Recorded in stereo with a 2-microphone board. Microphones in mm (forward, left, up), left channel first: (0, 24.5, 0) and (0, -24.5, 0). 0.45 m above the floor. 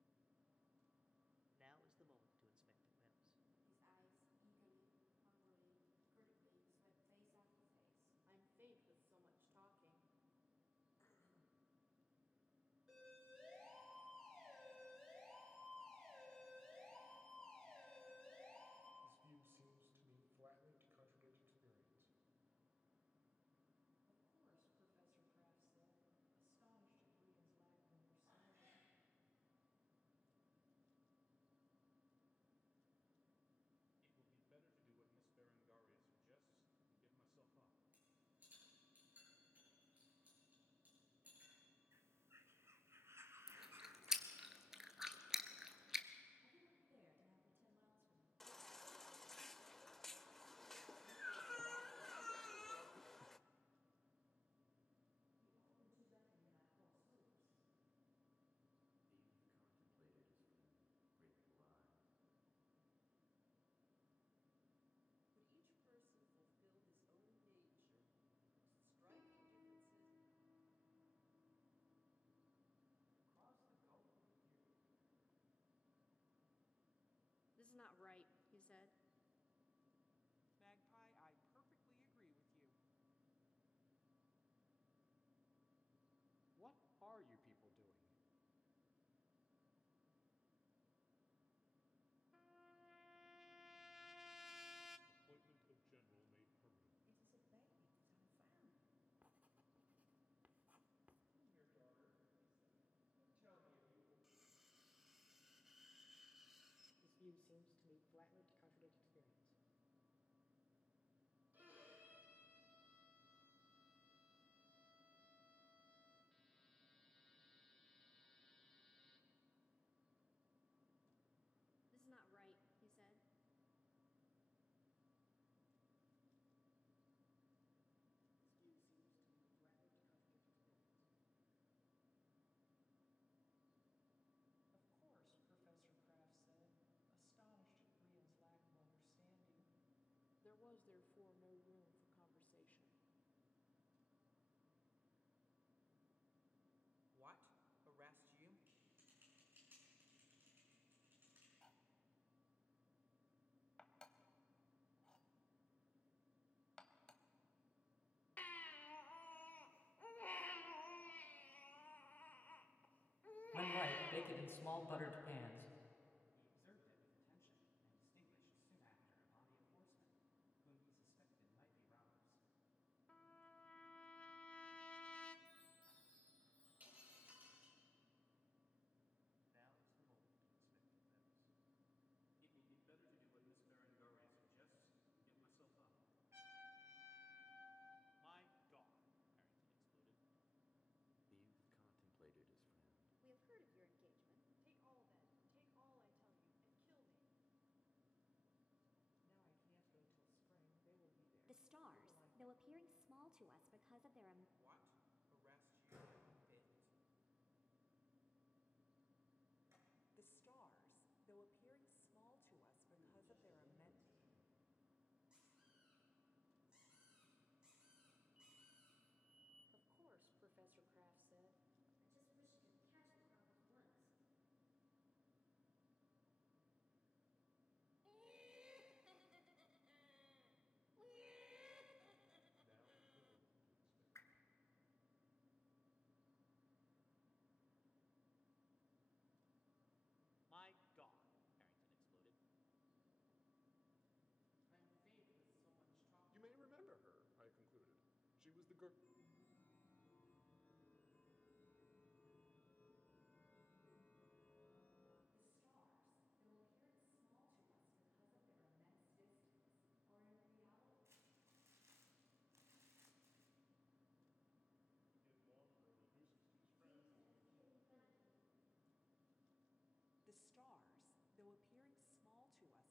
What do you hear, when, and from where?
1.6 s a man speaking: 20° right (ahead or behind), 0.7 m
3.6 s a woman speaking: 70° right (ahead or behind), 4 m
8.3 s a woman speaking: 50° right (ahead or behind), 1.7 m
11.0 s throat clearing: 75° left (ahead or behind), 2.5 m
12.9 s a siren: 10° right (ahead or behind), 9.5 m; by 18.9 s 20° left (ahead or behind), 6.5 m
19.0 s a man speaking: 55° right (ahead or behind), 2.5 m
24.1 s a woman speaking: 50° right (ahead or behind), 4.5 m
28.3 s a cat meowing: 70° right (ahead or behind), 5 m
34.0 s a man speaking: 10° right (ahead or behind), 1.3 m
37.9 s a rattle: 35° right (ahead or behind), 8.5 m
41.9 s a bird: 70° right (ahead or behind), 1.0 m
43.5 s chewing: 10° right (ahead or behind), 1.5 m
46.4 s a woman speaking: 50° right (ahead or behind), 5.5 m
48.4 s a baby crying: 5° left (ahead or behind), 0.6 m
55.4 s a woman speaking: 80° right, 8 m
59.1 s a man speaking: 40° right (ahead or behind), 6 m
65.3 s a woman speaking: 50° right (ahead or behind), 2 m
69.1 s a piano: 65° right (ahead or behind), 5 m
73.2 s a man speaking: 65° right (ahead or behind), 4 m
77.6 s a woman speaking: 25° left (ahead or behind), 0.8 m
80.6 s a woman speaking: 10° left (ahead or behind), 0.7 m
86.6 s a man speaking: 5° left (ahead or behind), 0.8 m
92.3 s a trumpet: 5° right (ahead or behind), 1.0 m
95.1 s a man speaking: 10° left (ahead or behind), 0.9 m
97.1 s a man speaking: 45° right (ahead or behind), 2 m
99.2 s writing: 35° right (ahead or behind), 0.8 m
101.4 s a woman speaking: 40° right (ahead or behind), 7 m
104.2 s cutlery clinking: 5° right (ahead or behind), 1.6 m
107.0 s a man speaking: 25° left (ahead or behind), 1.1 m
111.5 s a violin: 40° right (ahead or behind), 4.5 m
116.3 s a buzzer: 5° left (ahead or behind), 2.5 m
121.9 s a woman speaking: 15° left (ahead or behind), 0.8 m
128.4 s a man speaking: 55° left (ahead or behind), 5.5 m
134.7 s a woman speaking: 5° left (ahead or behind), 3 m
140.4 s a woman speaking: 35° left (ahead or behind), 1.1 m
147.1 s a woman speaking: 50° right (ahead or behind), 1.3 m
148.7 s typing on a keyboard: 50° right (ahead or behind), 6.5 m
151.6 s cutlery clinking: 15° left (ahead or behind), 1.3 m
158.4 s a baby crying: 40° left (ahead or behind), 1.2 m
163.5 s a man speaking: 50° left (ahead or behind), 3.5 m
166.3 s a man speaking: 65° left (ahead or behind), 3.5 m
173.1 s a trumpet: 25° left (ahead or behind), 1.1 m
175.4 s a chime: 25° right (ahead or behind), 9 m
176.8 s breaking glass: 40° right (ahead or behind), 7 m
179.5 s a man speaking: 65° right (ahead or behind), 2.5 m
182.4 s a man speaking: 60° left (ahead or behind), 5.5 m
186.3 s a trumpet: 70° right (ahead or behind), 5.5 m
188.2 s a man speaking: 5° left (ahead or behind), 1.0 m
191.3 s a man speaking: 10° left (ahead or behind), 0.9 m
193.2 s a woman speaking: 25° right (ahead or behind), 1.1 m
194.6 s a woman speaking: 35° right (ahead or behind), 1.2 m
199.2 s a woman speaking: 45° left (ahead or behind), 1.5 m
201.5 s a woman speaking: 15° right (ahead or behind), 0.8 m
204.6 s a woman speaking: 55° right (ahead or behind), 1.9 m
205.9 s a door slam: 70° right (ahead or behind), 6 m
210.2 s a woman speaking: 55° left (ahead or behind), 1.4 m
213.0 s a man speaking: 80° right, 7 m
215.3 s a squeak: 20° right (ahead or behind), 9.5 m
218.4 s an explosion: 20° right (ahead or behind), 1.5 m
219.7 s a woman speaking: 40° right (ahead or behind), 1.5 m
222.0 s a woman speaking: 80° right, 8 m
228.1 s laughter: 20° right (ahead or behind), 0.9 m
232.6 s a man speaking: 20° right (ahead or behind), 2 m
234.2 s a whoosh: 85° left, 1.5 m
240.5 s a man speaking: 20° left (ahead or behind), 0.9 m
244.7 s a woman speaking: 5° left (ahead or behind), 8.5 m
246.3 s a man speaking: 15° right (ahead or behind), 0.9 m
249.0 s a chime: 35° left (ahead or behind), 4 m
255.3 s a woman speaking: 40° right (ahead or behind), 8.5 m
261.1 s crumpling: 70° right (ahead or behind), 2.5 m
265.2 s a man speaking: 30° right (ahead or behind), 2.5 m
266.7 s a woman speaking: 20° right (ahead or behind), 9 m
270.3 s a woman speaking: centre (ahead or behind), 1.0 m